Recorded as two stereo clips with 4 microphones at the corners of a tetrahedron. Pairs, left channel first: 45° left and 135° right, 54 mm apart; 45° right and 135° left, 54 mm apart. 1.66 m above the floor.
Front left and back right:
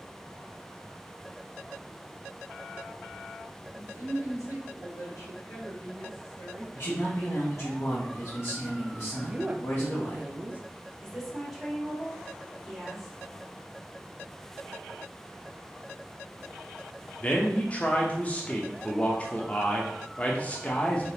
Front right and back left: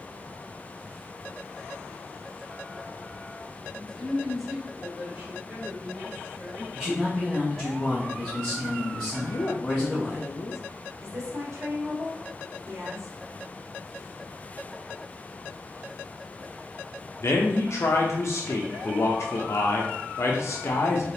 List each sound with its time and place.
3.8 s a woman speaking: 25° left, 1.1 m; by 6.7 s 80° left, 2.5 m
6.8 s a man speaking: 40° left, 1.5 m
9.2 s a woman speaking: 75° right, 0.6 m
11.0 s a woman speaking: 135° left, 1.6 m
17.2 s a man speaking: 20° right, 0.7 m